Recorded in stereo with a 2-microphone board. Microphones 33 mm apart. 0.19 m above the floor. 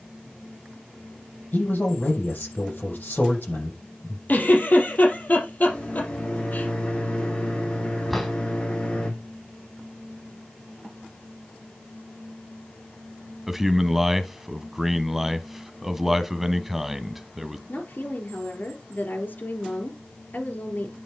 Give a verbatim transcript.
He was already a skillful swordsman. Of human life, of green life, of life of any kind, there was... Not feeling, however, that I was doing wrong, I was only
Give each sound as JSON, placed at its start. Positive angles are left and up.
{"t": 1.5, "sound": "a man speaking", "side_deg": 60, "distance_m": 7.5}
{"t": 4.3, "sound": "a giggle", "side_deg": 55, "distance_m": 4.0}
{"t": 5.7, "sound": "a microwave", "side_deg": 30, "distance_m": 7.5}
{"t": 8.1, "sound": "a drawer", "side_deg": 5, "distance_m": 4.0}
{"t": 13.5, "sound": "a man speaking", "side_deg": -10, "distance_m": 1.1}
{"t": 17.7, "sound": "a woman speaking", "side_deg": 65, "distance_m": 3.5}